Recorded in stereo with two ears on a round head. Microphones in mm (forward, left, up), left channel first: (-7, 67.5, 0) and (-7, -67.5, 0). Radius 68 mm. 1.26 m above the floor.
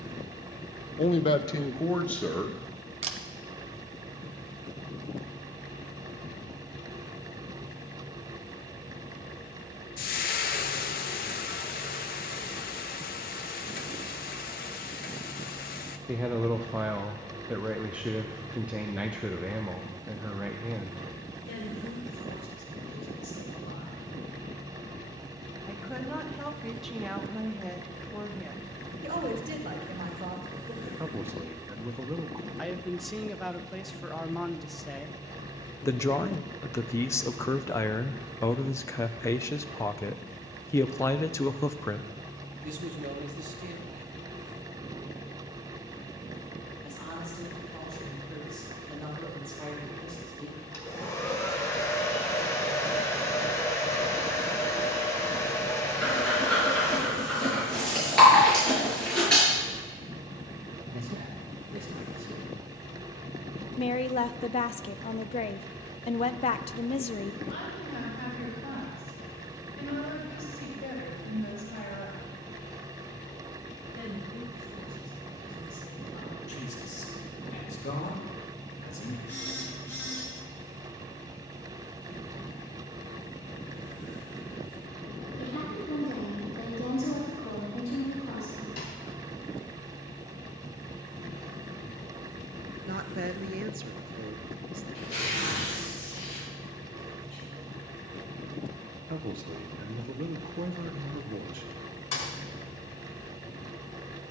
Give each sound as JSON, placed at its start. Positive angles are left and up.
{"t": 1.0, "sound": "a man speaking", "side_deg": 50, "distance_m": 0.5}
{"t": 3.0, "sound": "a camera shutter", "side_deg": -45, "distance_m": 1.0}
{"t": 10.0, "sound": "frying", "side_deg": 70, "distance_m": 0.7}
{"t": 16.1, "sound": "a man speaking", "side_deg": -10, "distance_m": 0.6}
{"t": 21.5, "sound": "a woman speaking", "side_deg": 80, "distance_m": 4.5}
{"t": 25.7, "sound": "a woman speaking", "side_deg": 0, "distance_m": 1.4}
{"t": 29.0, "sound": "a woman speaking", "side_deg": -45, "distance_m": 1.5}
{"t": 31.0, "sound": "a man speaking", "side_deg": -15, "distance_m": 0.8}
{"t": 32.6, "sound": "a man speaking", "side_deg": 0, "distance_m": 0.6}
{"t": 35.9, "sound": "a man speaking", "side_deg": 20, "distance_m": 0.6}
{"t": 42.6, "sound": "a man speaking", "side_deg": -60, "distance_m": 1.4}
{"t": 46.8, "sound": "a woman speaking", "side_deg": 5, "distance_m": 5.5}
{"t": 50.7, "sound": "a hair dryer", "side_deg": 20, "distance_m": 2.0}
{"t": 56.0, "sound": "breathing", "side_deg": 5, "distance_m": 7.0}
{"t": 60.9, "sound": "a man speaking", "side_deg": -55, "distance_m": 1.5}
{"t": 63.8, "sound": "a woman speaking", "side_deg": 45, "distance_m": 0.5}
{"t": 67.5, "sound": "a woman speaking", "side_deg": 85, "distance_m": 6.5}
{"t": 73.9, "sound": "a woman speaking", "side_deg": 30, "distance_m": 4.5}
{"t": 76.5, "sound": "a man speaking", "side_deg": 55, "distance_m": 2.5}
{"t": 79.3, "sound": "a phone buzzing", "side_deg": 15, "distance_m": 4.5}
{"t": 85.4, "sound": "a woman speaking", "side_deg": 50, "distance_m": 3.5}
{"t": 88.8, "sound": "a snare drum", "side_deg": 70, "distance_m": 3.5}
{"t": 92.8, "sound": "a woman speaking", "side_deg": -65, "distance_m": 0.7}
{"t": 94.9, "sound": "tearing paper", "side_deg": 55, "distance_m": 5.5}
{"t": 99.1, "sound": "a man speaking", "side_deg": -65, "distance_m": 1.1}
{"t": 102.1, "sound": "a thud", "side_deg": 50, "distance_m": 1.8}